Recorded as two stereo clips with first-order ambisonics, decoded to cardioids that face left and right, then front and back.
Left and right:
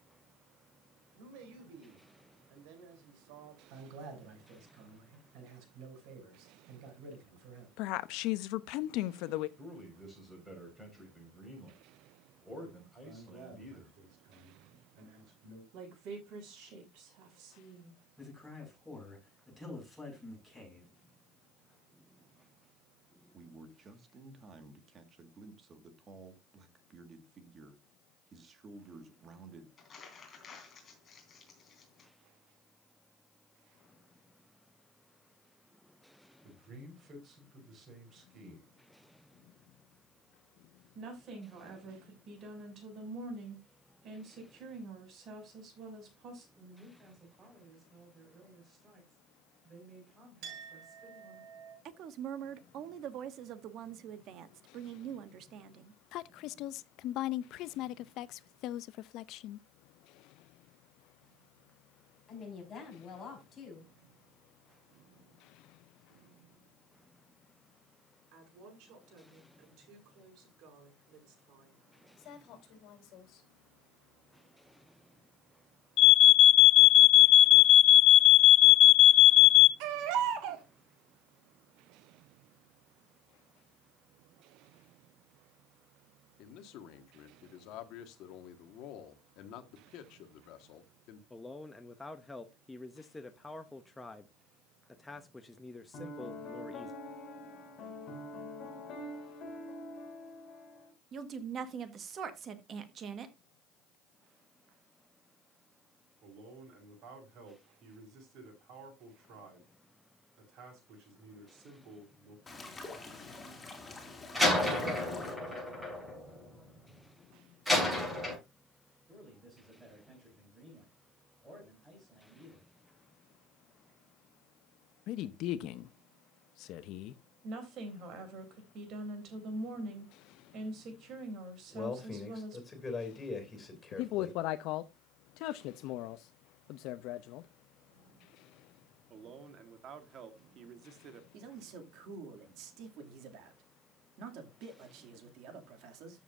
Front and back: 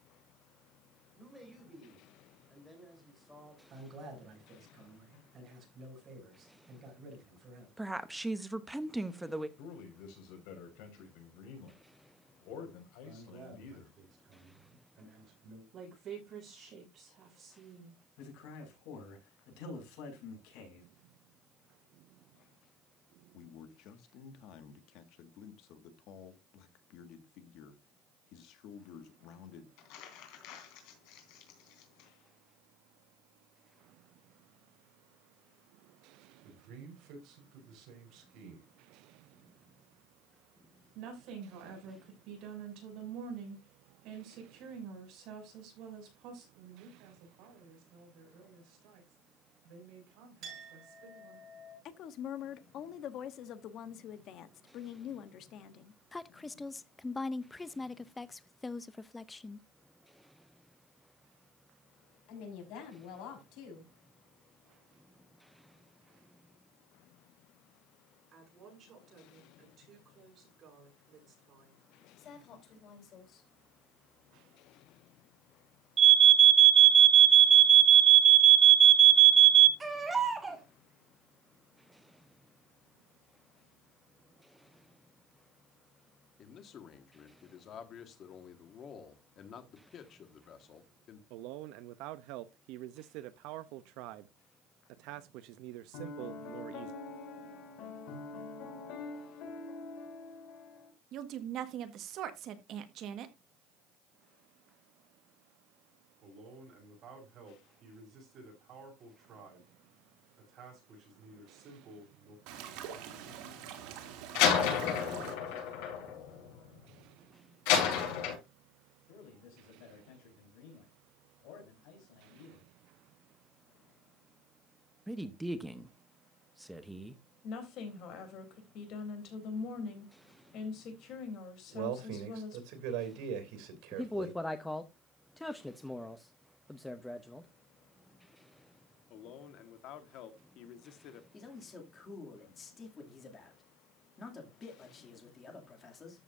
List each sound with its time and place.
1.1 s a man speaking: 85° right, 4 m
3.7 s a man speaking: 115° right, 7.5 m
7.8 s a woman speaking: 95° left, 0.8 m
9.6 s a man speaking: 5° right, 6 m
13.0 s a man speaking: 110° right, 6.5 m
15.7 s a woman speaking: 125° right, 7.5 m
18.2 s a man speaking: straight ahead, 6 m
23.3 s a man speaking: 30° right, 1.8 m
29.8 s crumpling: 20° left, 3 m
36.4 s a man speaking: 145° right, 5 m
41.0 s a woman speaking: 140° right, 6.5 m
46.6 s a woman speaking: 160° right, 6 m
50.4 s a clink: 120° right, 8 m
51.9 s a woman speaking: 45° right, 1.1 m
56.1 s a woman speaking: 75° left, 0.6 m
62.3 s a woman speaking: 25° left, 5 m
68.3 s a woman speaking: 120° right, 8 m
72.2 s a woman speaking: 50° left, 4 m
76.0 s an alarm: 125° left, 0.8 m
79.8 s a baby crying: 105° right, 1.9 m
86.4 s a man speaking: 55° left, 1.6 m
91.3 s a man speaking: 175° left, 0.7 m
95.9 s a piano: 30° left, 4.5 m
101.1 s a woman speaking: 145° right, 1.4 m
106.2 s a man speaking: 125° right, 7.5 m
112.5 s a bird: 170° left, 2.5 m
114.3 s a door slam: 5° right, 6 m
119.1 s a man speaking: 5° right, 4.5 m
125.1 s a man speaking: 95° left, 0.8 m
127.4 s a woman speaking: 45° right, 3.5 m
131.7 s a man speaking: 170° left, 3 m
133.9 s a man speaking: 85° left, 0.6 m
139.1 s a man speaking: 35° right, 1.5 m
141.3 s a man speaking: 65° right, 2.5 m